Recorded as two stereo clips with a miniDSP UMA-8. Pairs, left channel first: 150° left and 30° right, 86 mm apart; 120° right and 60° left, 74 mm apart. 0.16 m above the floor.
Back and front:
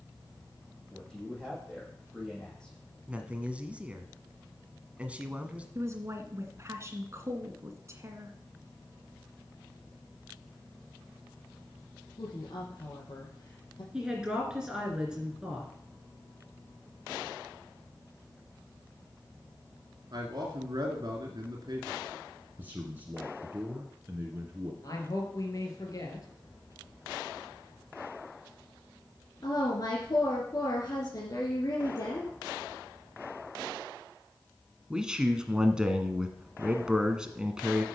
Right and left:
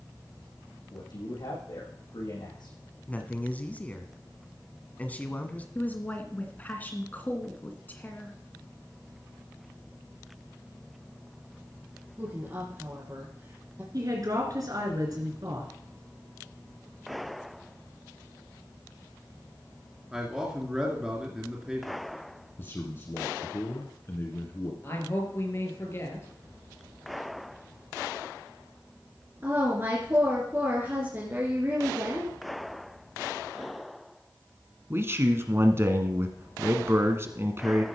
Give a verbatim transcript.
What do you have there? Brienne asked. Nothing is easier. And she wound her... He was white with passion, cold with terror. Looking up, however, he had dropped his eyelids in thought. I've often read about it in the paper. The servants locked the door, and they went away. I hope we may forget. Oh, my poor, poor husband, are you really dead? We choose one Dany with red birds and carry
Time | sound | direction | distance
0.9 | a man speaking | 130° right | 7 m
3.1 | a man speaking | 85° right | 1.4 m
5.8 | a woman speaking | 65° right | 2 m
12.2 | a woman speaking | 115° left | 4 m
13.9 | a woman speaking | 50° left | 2.5 m
20.1 | a man speaking | 15° right | 2 m
22.6 | a man speaking | 85° right | 1.6 m
24.8 | a man speaking | 170° right | 4 m
29.4 | a woman speaking | 115° left | 2.5 m
34.9 | a man speaking | 45° left | 1.6 m